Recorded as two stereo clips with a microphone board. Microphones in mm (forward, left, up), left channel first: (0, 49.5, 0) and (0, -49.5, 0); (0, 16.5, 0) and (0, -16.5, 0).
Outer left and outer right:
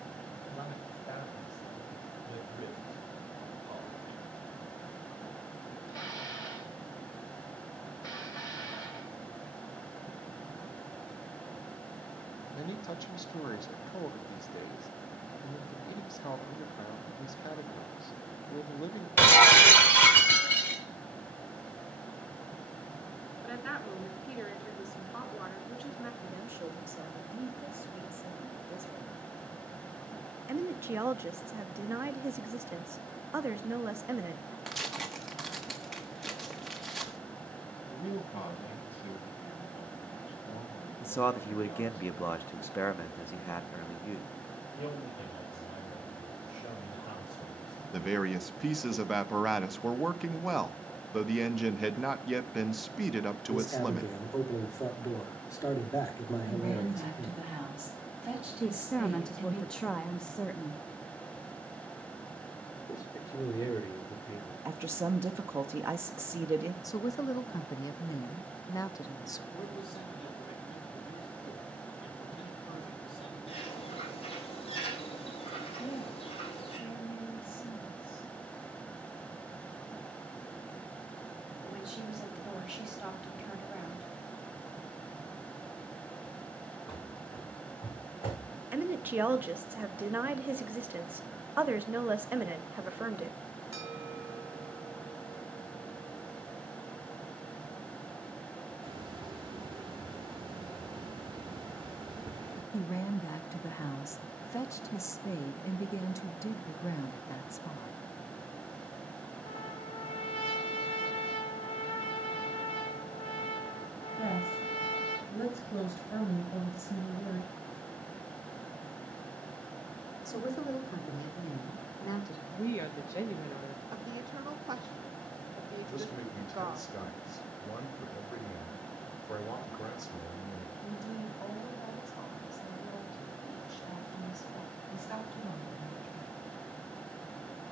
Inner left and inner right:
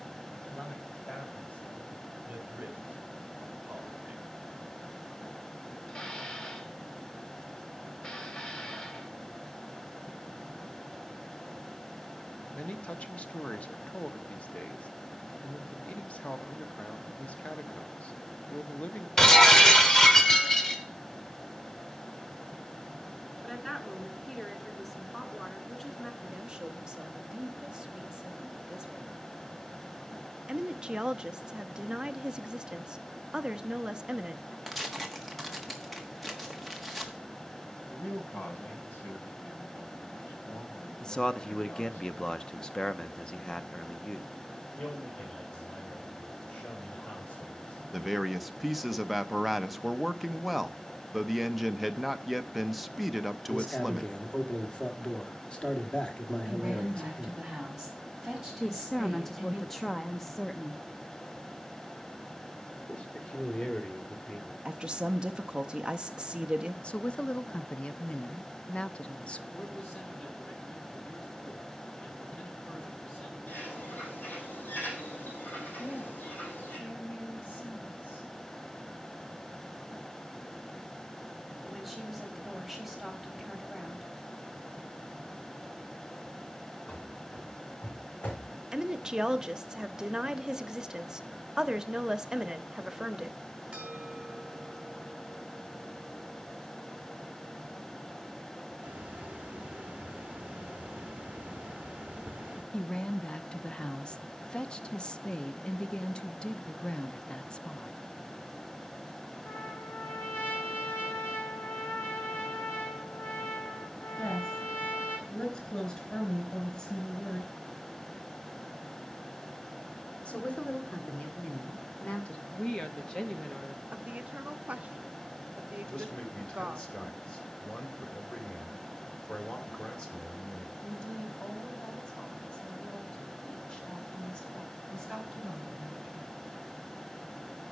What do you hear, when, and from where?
0.3 s a man speaking: 25° left (ahead or behind), 4.5 m; by 2.0 s 45° left (ahead or behind), 4 m
2.2 s a man speaking: 50° right (ahead or behind), 2.5 m
5.9 s dishes clattering: 35° left (ahead or behind), 2 m
12.5 s a man speaking: 40° left (ahead or behind), 0.9 m
19.2 s breaking glass: 20° left (ahead or behind), 1.5 m
23.4 s a woman speaking: 10° left (ahead or behind), 2 m
26.2 s a woman speaking: 25° right (ahead or behind), 1.2 m
30.5 s a woman speaking: 25° right (ahead or behind), 0.6 m
34.7 s tearing paper: centre (ahead or behind), 1.4 m
37.9 s a man speaking: 75° left (ahead or behind), 4.5 m
41.0 s a man speaking: 25° left (ahead or behind), 0.6 m
44.8 s a man speaking: 55° left (ahead or behind), 3 m
47.9 s a man speaking: centre (ahead or behind), 0.6 m
53.5 s a man speaking: 35° left (ahead or behind), 1.7 m
56.5 s a woman speaking: 10° right (ahead or behind), 5 m
58.6 s a woman speaking: 10° left (ahead or behind), 0.6 m
62.9 s a man speaking: 35° left (ahead or behind), 1.9 m
64.7 s a woman speaking: 25° right (ahead or behind), 0.5 m
66.8 s a woman speaking: 35° left (ahead or behind), 0.6 m
69.5 s a man speaking: 60° left (ahead or behind), 4.5 m
73.5 s a bird: 75° left (ahead or behind), 3.5 m
75.8 s a woman speaking: 60° left (ahead or behind), 4.5 m
81.6 s a woman speaking: 15° left (ahead or behind), 1.8 m
86.9 s running footsteps: 50° left (ahead or behind), 4 m; by 88.5 s 70° left (ahead or behind), 3 m
88.7 s a woman speaking: 20° right (ahead or behind), 0.9 m
93.7 s a bell: 35° right (ahead or behind), 3 m
98.8 s a hiss: 50° right (ahead or behind), 1.3 m
102.7 s a woman speaking: 30° left (ahead or behind), 0.5 m
109.5 s a trumpet: 70° left (ahead or behind), 2 m
114.2 s a woman speaking: 30° left (ahead or behind), 4.5 m
120.2 s a woman speaking: 40° left (ahead or behind), 1.7 m
122.5 s a woman speaking: 30° left (ahead or behind), 1.1 m
123.9 s a woman speaking: 45° right (ahead or behind), 0.7 m
125.9 s a man speaking: 40° left (ahead or behind), 2.5 m
130.8 s a woman speaking: 40° left (ahead or behind), 4 m
134.9 s a woman speaking: 10° left (ahead or behind), 5 m